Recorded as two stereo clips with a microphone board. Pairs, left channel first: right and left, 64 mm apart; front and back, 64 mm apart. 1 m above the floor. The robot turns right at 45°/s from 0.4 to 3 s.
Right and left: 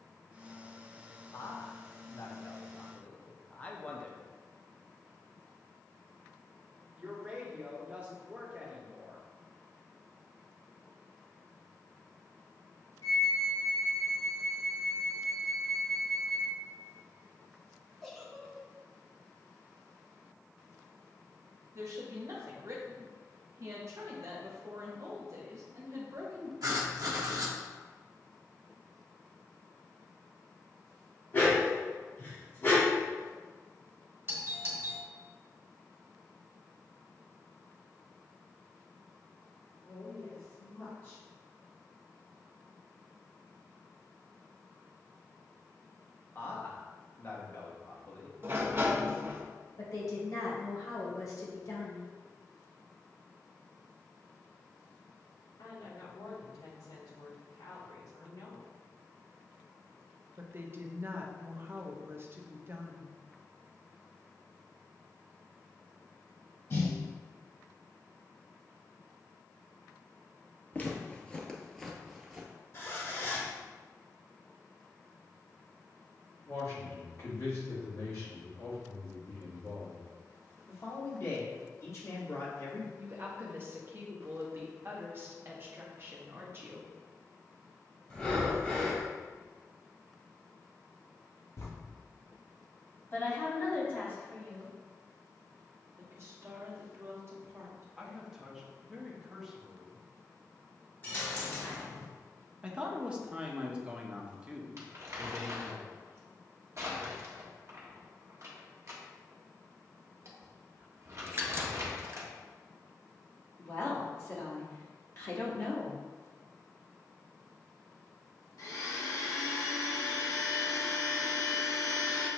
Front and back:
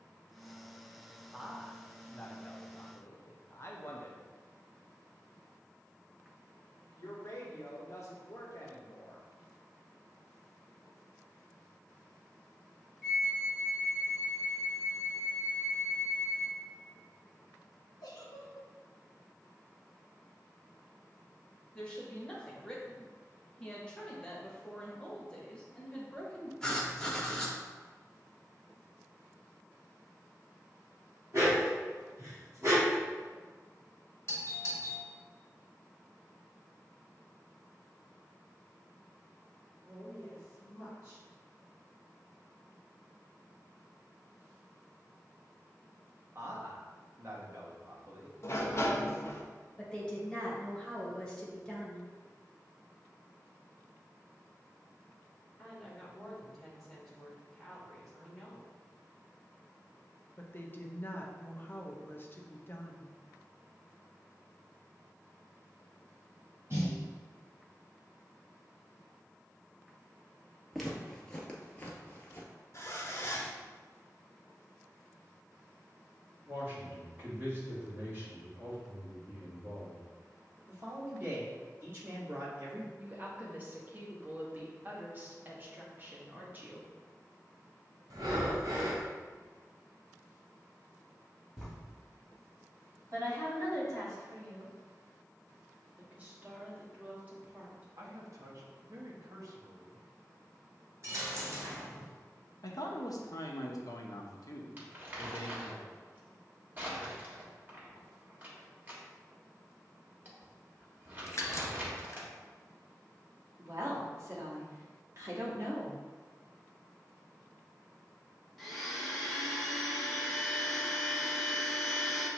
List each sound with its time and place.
1.3 s a man speaking: 105° right, 0.6 m; by 4.2 s 30° right, 0.6 m
7.0 s a man speaking: 25° left, 1.1 m
13.0 s a flute: 95° right, 1.1 m
18.0 s a giggle: straight ahead, 0.9 m
21.7 s a woman speaking: 75° left, 1.2 m
26.6 s writing: 80° left, 1.0 m
31.3 s a dog barking: 140° right, 1.8 m
34.3 s a doorbell: 40° left, 1.3 m
39.8 s a woman speaking: 145° right, 1.6 m
46.4 s a man speaking: 140° right, 1.1 m
48.4 s a sliding door: 40° left, 0.6 m
49.8 s a woman speaking: 75° right, 1.4 m
55.6 s a woman speaking: 90° right, 1.6 m
60.4 s a woman speaking: 45° left, 0.6 m
66.7 s a snare drum: 135° right, 2.0 m
70.7 s footsteps: 85° right, 1.0 m; by 72.5 s 20° left, 1.2 m
72.7 s a zipper: 40° right, 0.9 m
76.5 s a man speaking: 125° right, 1.8 m
80.7 s a man speaking: 130° right, 1.9 m
83.0 s a woman speaking: 130° left, 1.1 m
88.1 s breathing: 165° right, 1.5 m
91.6 s writing: 95° right, 1.2 m
93.1 s a woman speaking: 150° right, 1.9 m
96.0 s a woman speaking: 120° left, 1.2 m
98.0 s a man speaking: 175° left, 0.9 m
101.0 s a dropped coin: 145° right, 1.6 m
102.6 s a man speaking: 15° left, 0.7 m
104.8 s crumpling: 120° left, 1.1 m
111.3 s a crack: 40° left, 0.6 m
113.6 s a woman speaking: 135° right, 1.5 m
118.6 s a blender: 85° right, 0.9 m